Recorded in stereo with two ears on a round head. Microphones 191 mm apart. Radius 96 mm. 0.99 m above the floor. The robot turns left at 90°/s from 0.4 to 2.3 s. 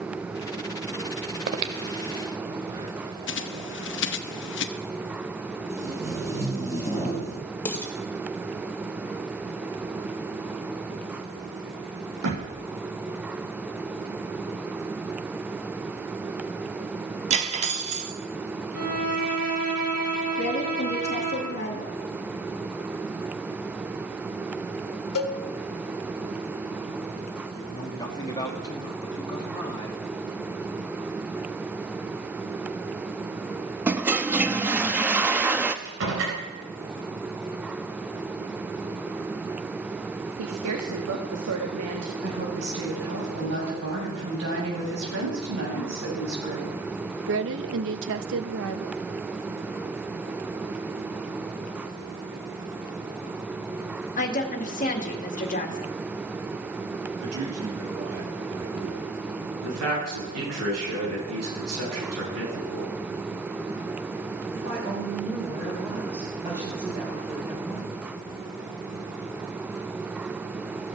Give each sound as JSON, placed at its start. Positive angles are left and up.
{"t": 1.5, "sound": "breathing", "side_deg": -45, "distance_m": 0.9}
{"t": 3.3, "sound": "a bird", "side_deg": 55, "distance_m": 0.8}
{"t": 5.7, "sound": "tape being pulled", "side_deg": -15, "distance_m": 3.5}
{"t": 7.7, "sound": "dishes clattering", "side_deg": 10, "distance_m": 2.0}
{"t": 12.2, "sound": "a thud", "side_deg": -70, "distance_m": 9.0}
{"t": 17.3, "sound": "cutlery clinking", "side_deg": -35, "distance_m": 1.1}
{"t": 18.7, "sound": "a violin", "side_deg": -75, "distance_m": 5.5}
{"t": 20.4, "sound": "a woman speaking", "side_deg": 50, "distance_m": 2.5}
{"t": 25.1, "sound": "a cowbell", "side_deg": 80, "distance_m": 1.4}
{"t": 27.6, "sound": "a man speaking", "side_deg": 20, "distance_m": 2.0}
{"t": 33.9, "sound": "a toilet flushing", "side_deg": -10, "distance_m": 0.6}
{"t": 35.9, "sound": "a door slam", "side_deg": -65, "distance_m": 3.5}
{"t": 40.4, "sound": "a woman speaking", "side_deg": -75, "distance_m": 1.7}
{"t": 42.2, "sound": "a woman speaking", "side_deg": -65, "distance_m": 8.0}
{"t": 47.3, "sound": "a woman speaking", "side_deg": -65, "distance_m": 0.9}
{"t": 54.2, "sound": "a woman speaking", "side_deg": 40, "distance_m": 1.8}
{"t": 57.2, "sound": "a man speaking", "side_deg": -75, "distance_m": 3.5}
{"t": 59.6, "sound": "a man speaking", "side_deg": -90, "distance_m": 7.5}
{"t": 64.5, "sound": "a woman speaking", "side_deg": -15, "distance_m": 4.0}